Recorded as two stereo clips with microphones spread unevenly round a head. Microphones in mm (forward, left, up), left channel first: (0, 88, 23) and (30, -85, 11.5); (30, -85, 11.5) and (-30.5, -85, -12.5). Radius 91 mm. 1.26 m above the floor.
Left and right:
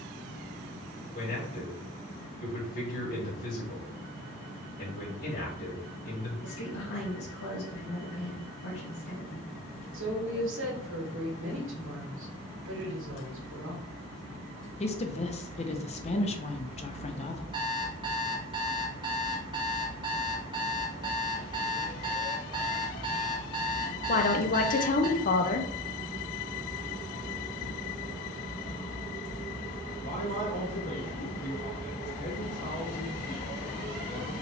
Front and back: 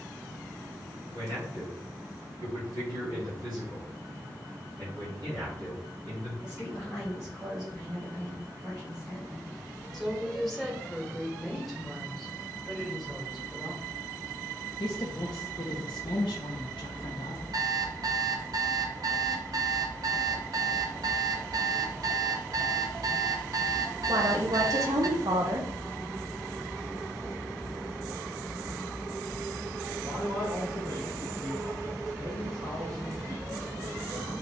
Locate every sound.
1.1 s a man speaking: 150° left, 2.5 m
6.4 s a woman speaking: 90° left, 2 m
9.9 s a woman speaking: 90° right, 2.0 m
14.8 s a woman speaking: 45° left, 0.7 m
17.5 s an alarm clock: 145° right, 0.8 m
24.1 s a woman speaking: 150° left, 0.6 m
30.0 s a man speaking: 110° left, 2.5 m